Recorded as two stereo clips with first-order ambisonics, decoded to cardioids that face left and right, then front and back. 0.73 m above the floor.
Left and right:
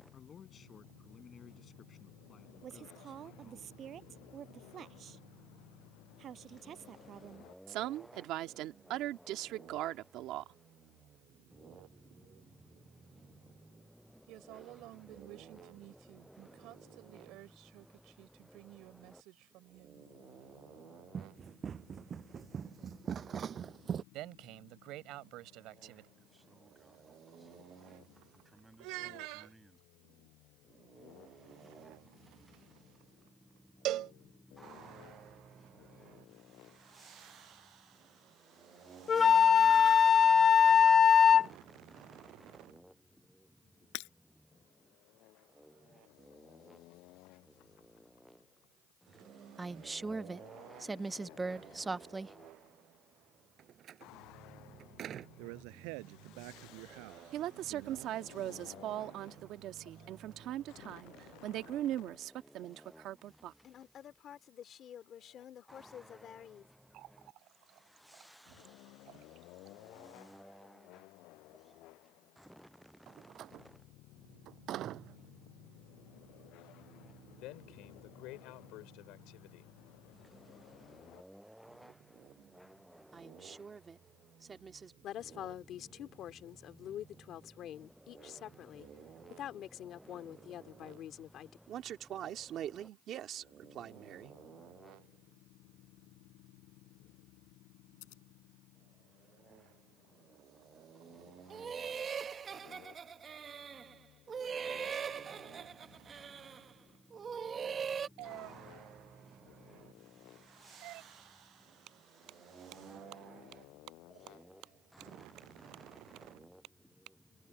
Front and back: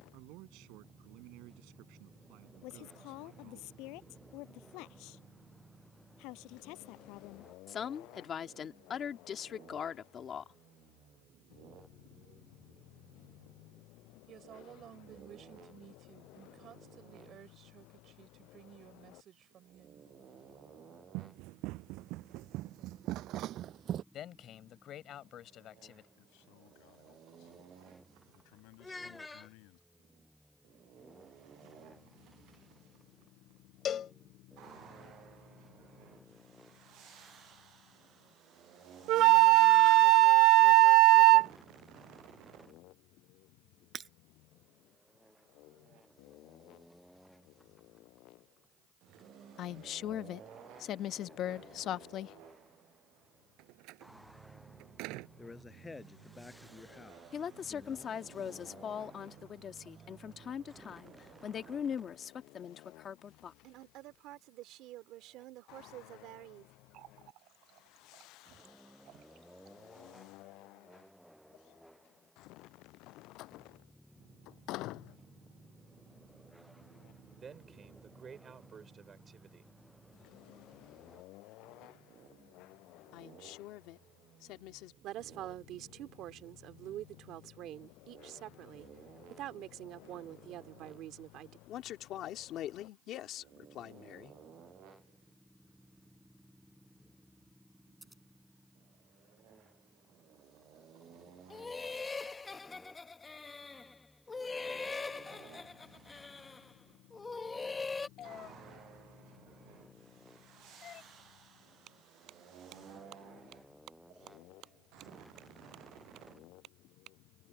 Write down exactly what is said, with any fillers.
Our Lord's short preliminary description of plight was his call of the spirit or of the flesh. How should he test that problem? Some advised an utter disregard of the law. He has all along been wishing to meet you and constantly urged Chokichi to bring you a message from him. Then came the great outburst of activity. It's so good. A tremendous journey. I am sure of it, said Missus Bird softly. There is a hedge at the back of your house. He let the circumcised roses fall onto the window seat, and from time to time, when they grew numerous, swept them into a cardboard box. And on other parts of the shield were shown the horses of Ares. Then came the great outburst of activity. I am sure of it, said Missus Let us follow these two portions of Louis the twelfth's reign, each separately, without mixing up one with the other by reason of idea. Once or twice, lately, yes, replied Mary.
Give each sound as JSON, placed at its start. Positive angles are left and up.
{"t": 0.1, "sound": "a man speaking", "azimuth_deg": 155}
{"t": 2.6, "sound": "a woman speaking", "azimuth_deg": -30}
{"t": 7.7, "sound": "a woman speaking", "azimuth_deg": -60}
{"t": 14.3, "sound": "a woman speaking", "azimuth_deg": -125}
{"t": 21.1, "sound": "running footsteps", "azimuth_deg": -160}
{"t": 24.1, "sound": "a man speaking", "azimuth_deg": -50}
{"t": 26.2, "sound": "a man speaking", "azimuth_deg": -5}
{"t": 28.8, "sound": "a child speaking", "azimuth_deg": -80}
{"t": 33.9, "sound": "a cowbell", "azimuth_deg": -55}
{"t": 39.1, "sound": "a flute", "azimuth_deg": 155}
{"t": 43.9, "sound": "breaking glass", "azimuth_deg": 110}
{"t": 49.6, "sound": "a woman speaking", "azimuth_deg": -15}
{"t": 53.6, "sound": "a door slam", "azimuth_deg": -150}
{"t": 55.4, "sound": "a man speaking", "azimuth_deg": -80}
{"t": 57.3, "sound": "a woman speaking", "azimuth_deg": -55}
{"t": 63.6, "sound": "a woman speaking", "azimuth_deg": 145}
{"t": 66.9, "sound": "a running tap", "azimuth_deg": -135}
{"t": 73.1, "sound": "a door slam", "azimuth_deg": -40}
{"t": 77.4, "sound": "a man speaking", "azimuth_deg": 115}
{"t": 83.1, "sound": "a woman speaking", "azimuth_deg": -20}
{"t": 85.0, "sound": "a woman speaking", "azimuth_deg": 140}
{"t": 91.7, "sound": "a man speaking", "azimuth_deg": -40}
{"t": 98.0, "sound": "scissors", "azimuth_deg": 95}
{"t": 101.5, "sound": "laughter", "azimuth_deg": -55}
{"t": 108.2, "sound": "a cat meowing", "azimuth_deg": -55}
{"t": 111.9, "sound": "a clap", "azimuth_deg": -130}